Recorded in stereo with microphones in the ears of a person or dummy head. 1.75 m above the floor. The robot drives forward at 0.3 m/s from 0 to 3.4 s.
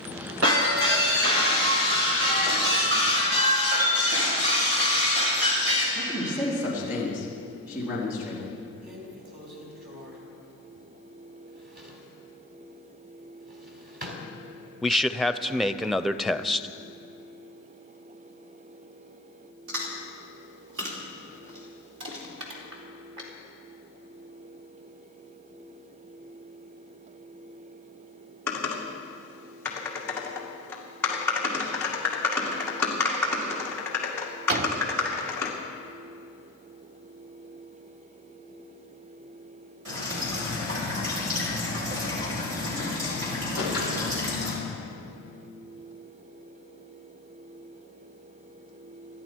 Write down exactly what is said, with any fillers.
How can you say such things? She remonstrated. We should have to make another test.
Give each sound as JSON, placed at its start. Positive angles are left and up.
{"t": 0.4, "sound": "breaking glass", "side_deg": -65, "distance_m": 4.0}
{"t": 6.0, "sound": "a man speaking", "side_deg": -10, "distance_m": 4.0}
{"t": 8.8, "sound": "a drawer", "side_deg": -55, "distance_m": 3.0}
{"t": 14.8, "sound": "a man speaking", "side_deg": 0, "distance_m": 0.6}
{"t": 19.7, "sound": "chewing", "side_deg": -75, "distance_m": 3.0}
{"t": 22.0, "sound": "crushing", "side_deg": -75, "distance_m": 2.5}
{"t": 28.5, "sound": "typing on a keyboard", "side_deg": 10, "distance_m": 2.0}
{"t": 34.5, "sound": "a door slam", "side_deg": -45, "distance_m": 1.1}
{"t": 39.9, "sound": "dripping", "side_deg": -75, "distance_m": 5.0}
{"t": 43.5, "sound": "a whoosh", "side_deg": -15, "distance_m": 3.5}